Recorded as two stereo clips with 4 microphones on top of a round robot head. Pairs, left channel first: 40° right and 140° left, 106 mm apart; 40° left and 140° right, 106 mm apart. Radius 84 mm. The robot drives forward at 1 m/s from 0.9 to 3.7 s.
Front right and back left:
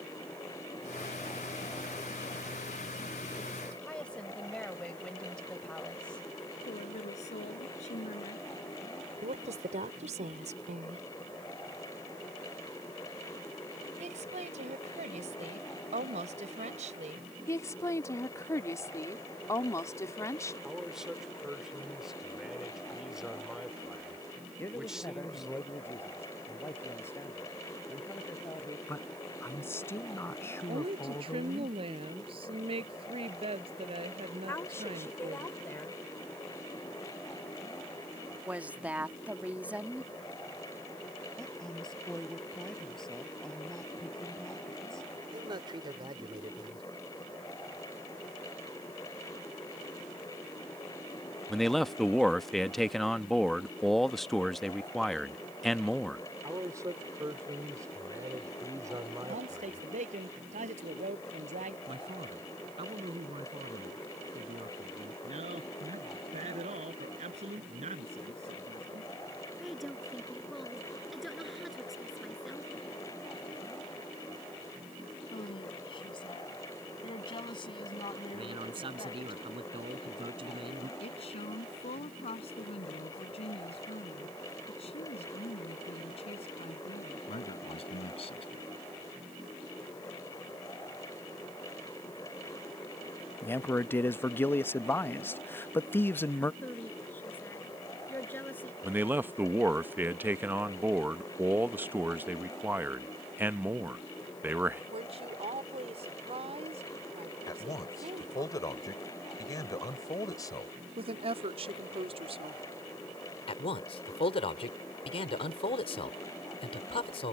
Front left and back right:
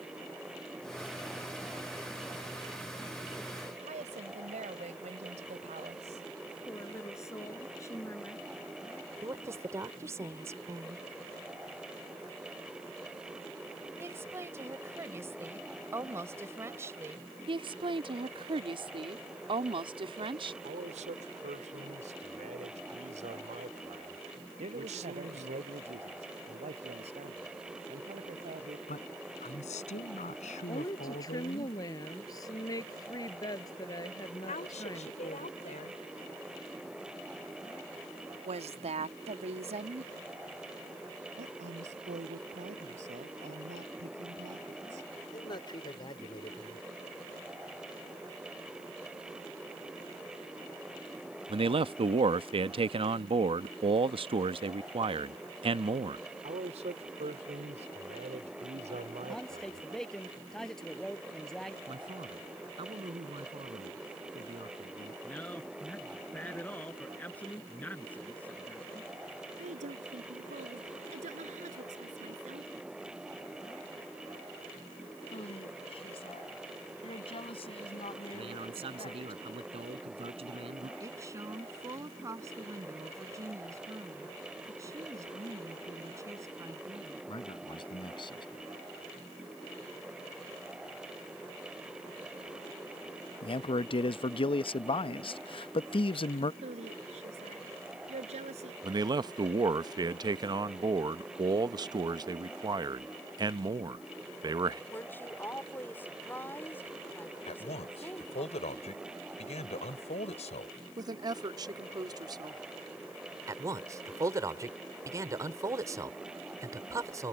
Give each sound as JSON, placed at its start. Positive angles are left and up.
{"t": 3.8, "sound": "a woman speaking", "azimuth_deg": -125}
{"t": 6.7, "sound": "a woman speaking", "azimuth_deg": -25}
{"t": 9.2, "sound": "a woman speaking", "azimuth_deg": 155}
{"t": 14.0, "sound": "a woman speaking", "azimuth_deg": 155}
{"t": 17.5, "sound": "a woman speaking", "azimuth_deg": -105}
{"t": 20.6, "sound": "a man speaking", "azimuth_deg": -135}
{"t": 24.6, "sound": "a man speaking", "azimuth_deg": -110}
{"t": 28.9, "sound": "a man speaking", "azimuth_deg": 30}
{"t": 30.7, "sound": "a woman speaking", "azimuth_deg": 100}
{"t": 34.5, "sound": "a woman speaking", "azimuth_deg": 25}
{"t": 38.5, "sound": "a woman speaking", "azimuth_deg": -145}
{"t": 41.4, "sound": "a woman speaking", "azimuth_deg": -125}
{"t": 45.3, "sound": "a man speaking", "azimuth_deg": 90}
{"t": 51.5, "sound": "a man speaking", "azimuth_deg": -130}
{"t": 56.4, "sound": "a man speaking", "azimuth_deg": -160}
{"t": 59.3, "sound": "a man speaking", "azimuth_deg": 125}
{"t": 61.9, "sound": "a man speaking", "azimuth_deg": 180}
{"t": 65.2, "sound": "a man speaking", "azimuth_deg": 120}
{"t": 69.6, "sound": "a woman speaking", "azimuth_deg": -130}
{"t": 75.3, "sound": "a woman speaking", "azimuth_deg": 5}
{"t": 78.3, "sound": "a man speaking", "azimuth_deg": -175}
{"t": 81.0, "sound": "a woman speaking", "azimuth_deg": -75}
{"t": 87.3, "sound": "a man speaking", "azimuth_deg": -5}
{"t": 93.4, "sound": "a man speaking", "azimuth_deg": 25}
{"t": 96.6, "sound": "a woman speaking", "azimuth_deg": -115}
{"t": 98.8, "sound": "a man speaking", "azimuth_deg": -160}
{"t": 104.9, "sound": "a woman speaking", "azimuth_deg": 110}
{"t": 107.5, "sound": "a man speaking", "azimuth_deg": 15}
{"t": 111.0, "sound": "a woman speaking", "azimuth_deg": 170}
{"t": 113.5, "sound": "a man speaking", "azimuth_deg": -75}